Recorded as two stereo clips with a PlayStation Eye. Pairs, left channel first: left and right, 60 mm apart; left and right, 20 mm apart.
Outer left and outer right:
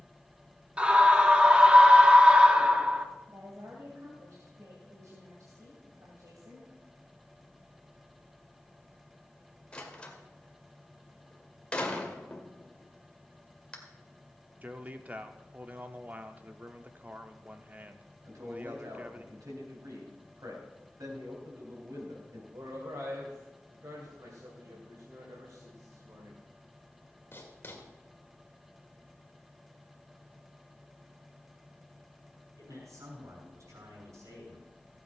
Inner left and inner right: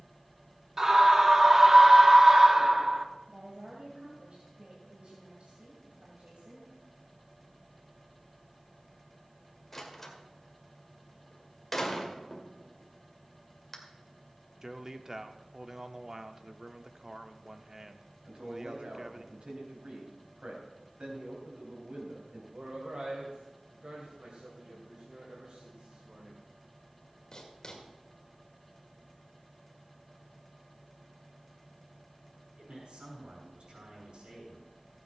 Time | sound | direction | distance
0.8 | a scream | 20° right (ahead or behind) | 1.0 m
3.3 | a woman speaking | 65° right (ahead or behind) | 2.5 m
9.7 | a door slam | 15° left (ahead or behind) | 1.9 m
14.6 | a man speaking | 30° right (ahead or behind) | 0.9 m
18.2 | a man speaking | 75° right (ahead or behind) | 3.5 m
22.5 | a man speaking | 70° right (ahead or behind) | 2.5 m
27.3 | writing | 35° left (ahead or behind) | 2.5 m
32.6 | a man speaking | 60° right (ahead or behind) | 5.5 m